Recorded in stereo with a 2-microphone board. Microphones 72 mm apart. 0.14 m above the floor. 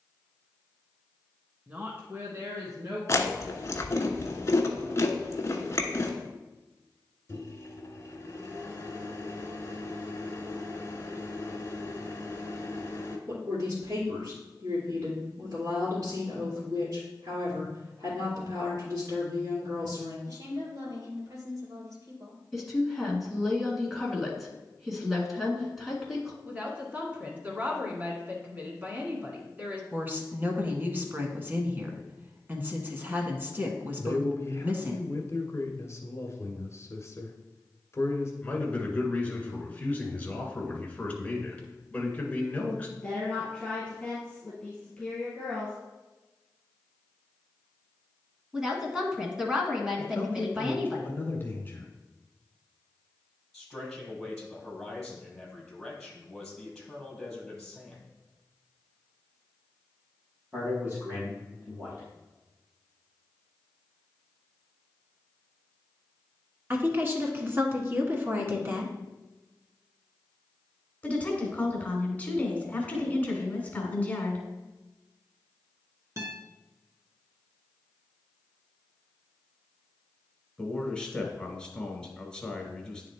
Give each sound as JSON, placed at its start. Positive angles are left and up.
{"t": 1.7, "sound": "a woman speaking", "side_deg": -20, "distance_m": 1.0}
{"t": 3.1, "sound": "chewing", "side_deg": 40, "distance_m": 0.9}
{"t": 7.3, "sound": "a microwave", "side_deg": 40, "distance_m": 1.3}
{"t": 13.3, "sound": "a woman speaking", "side_deg": -55, "distance_m": 2.0}
{"t": 20.3, "sound": "a woman speaking", "side_deg": -45, "distance_m": 3.0}
{"t": 22.5, "sound": "a woman speaking", "side_deg": 0, "distance_m": 1.8}
{"t": 26.4, "sound": "a woman speaking", "side_deg": -25, "distance_m": 1.6}
{"t": 29.9, "sound": "a woman speaking", "side_deg": -25, "distance_m": 1.1}
{"t": 34.0, "sound": "a man speaking", "side_deg": 40, "distance_m": 1.3}
{"t": 38.4, "sound": "a man speaking", "side_deg": 20, "distance_m": 1.7}
{"t": 43.0, "sound": "a woman speaking", "side_deg": 15, "distance_m": 2.5}
{"t": 48.5, "sound": "a woman speaking", "side_deg": -10, "distance_m": 1.3}
{"t": 50.0, "sound": "a man speaking", "side_deg": 30, "distance_m": 1.6}
{"t": 53.5, "sound": "a man speaking", "side_deg": 5, "distance_m": 3.5}
{"t": 60.5, "sound": "a man speaking", "side_deg": -30, "distance_m": 3.0}
{"t": 66.7, "sound": "a woman speaking", "side_deg": -30, "distance_m": 1.2}
{"t": 71.0, "sound": "a woman speaking", "side_deg": 20, "distance_m": 1.6}
{"t": 76.2, "sound": "a guitar", "side_deg": -45, "distance_m": 1.3}
{"t": 80.6, "sound": "a man speaking", "side_deg": 10, "distance_m": 1.2}